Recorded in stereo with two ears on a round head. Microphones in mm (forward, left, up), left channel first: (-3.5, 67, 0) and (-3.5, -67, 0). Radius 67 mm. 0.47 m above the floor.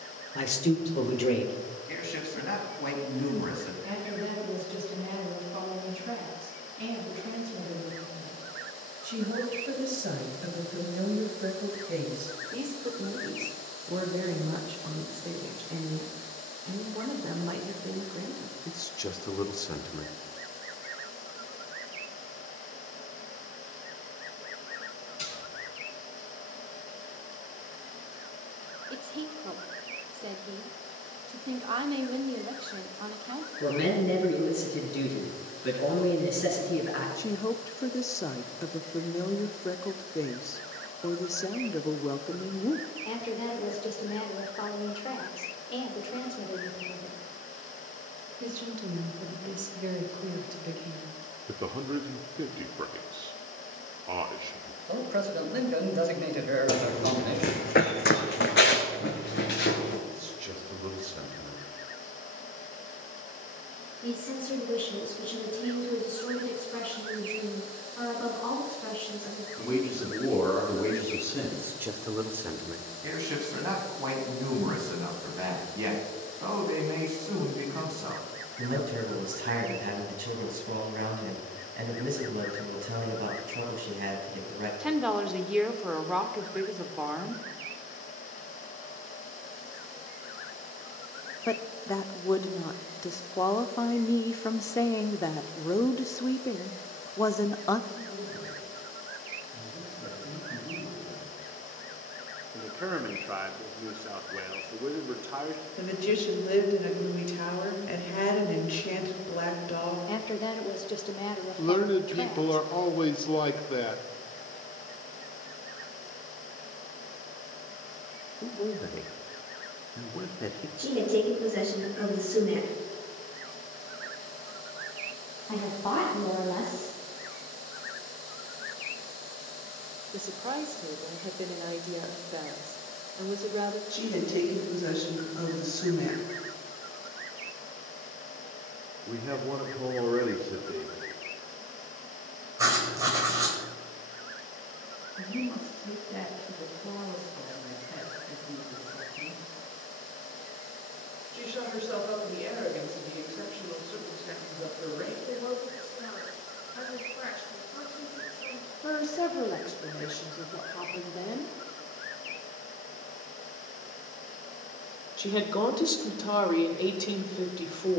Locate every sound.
0.3 s a man speaking: 45° left (ahead or behind), 1.5 m
1.9 s a man speaking: 75° left (ahead or behind), 3.5 m
3.8 s a woman speaking: 40° right (ahead or behind), 4 m
9.0 s a woman speaking: 60° right (ahead or behind), 3.5 m
12.5 s a woman speaking: 30° right (ahead or behind), 1.7 m
18.6 s a man speaking: 25° left (ahead or behind), 0.9 m
25.2 s a splash: 40° left (ahead or behind), 5 m
28.9 s a woman speaking: 35° right (ahead or behind), 0.9 m
33.6 s a man speaking: 80° left, 4.5 m
37.2 s a woman speaking: 20° left (ahead or behind), 0.7 m
43.0 s a woman speaking: 35° left (ahead or behind), 1.6 m
48.4 s a woman speaking: 55° right (ahead or behind), 1.6 m
51.5 s a man speaking: 30° right (ahead or behind), 0.8 m
54.9 s a man speaking: 65° right (ahead or behind), 1.9 m
56.7 s running footsteps: 35° left (ahead or behind), 1.5 m; by 60.0 s 70° left (ahead or behind), 3 m
60.1 s a man speaking: 50° right (ahead or behind), 2 m
64.0 s a woman speaking: 10° left (ahead or behind), 5.5 m
69.6 s a man speaking: 20° left (ahead or behind), 4.5 m
71.5 s a man speaking: 15° right (ahead or behind), 1.2 m
73.0 s a man speaking: 25° right (ahead or behind), 4 m
78.6 s a man speaking: 60° right (ahead or behind), 3.5 m
84.8 s a woman speaking: 5° right (ahead or behind), 1.2 m
91.5 s a woman speaking: 20° left (ahead or behind), 0.7 m
97.9 s a man speaking: 15° right (ahead or behind), 7.5 m
102.5 s a man speaking: 15° right (ahead or behind), 0.9 m
105.8 s a woman speaking: 55° left (ahead or behind), 2.5 m
110.1 s a woman speaking: 30° left (ahead or behind), 0.9 m
111.6 s a man speaking: 35° left (ahead or behind), 0.8 m
118.4 s a man speaking: 20° left (ahead or behind), 1.0 m
120.8 s a woman speaking: 15° right (ahead or behind), 6 m
125.5 s a woman speaking: 25° left (ahead or behind), 3 m
130.1 s a woman speaking: 35° right (ahead or behind), 1.1 m
133.9 s a woman speaking: 25° left (ahead or behind), 3.5 m
139.1 s a man speaking: 20° right (ahead or behind), 1.4 m
142.6 s writing: 20° right (ahead or behind), 2.5 m
145.2 s a woman speaking: 10° left (ahead or behind), 4 m
151.3 s a woman speaking: 15° right (ahead or behind), 7 m
155.2 s a woman speaking: 30° left (ahead or behind), 5 m
158.8 s a woman speaking: 25° left (ahead or behind), 1.1 m
165.2 s a woman speaking: 30° left (ahead or behind), 1.7 m